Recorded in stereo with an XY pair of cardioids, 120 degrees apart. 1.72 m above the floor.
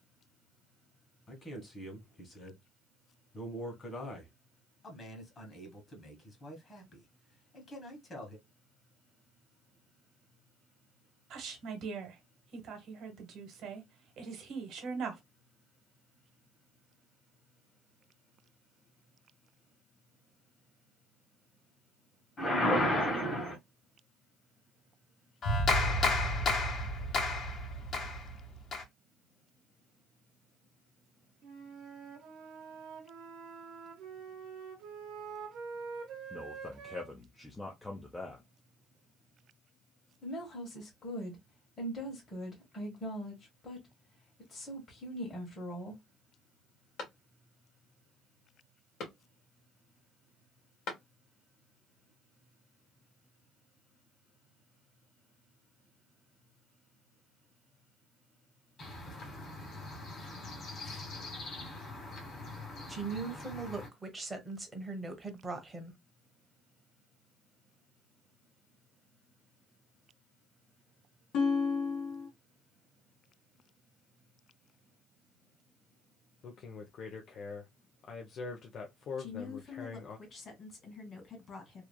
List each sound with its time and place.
1.3 s a man speaking: 30° left, 1.5 m
4.8 s a man speaking: 35° left, 1.5 m
11.3 s a woman speaking: 65° right, 1.3 m
22.4 s a whoosh: 35° left, 1.5 m
25.4 s a clap: 50° left, 1.4 m
31.4 s a flute: 70° right, 1.0 m
36.3 s a man speaking: 10° left, 0.6 m
40.2 s a woman speaking: 30° left, 1.4 m
47.0 s a clap: 65° left, 1.4 m
58.8 s a bird: 50° left, 1.7 m
62.9 s a woman speaking: 15° right, 1.0 m
71.3 s a guitar: 70° left, 1.3 m
76.4 s a man speaking: 55° left, 0.6 m
79.2 s a woman speaking: 40° left, 1.9 m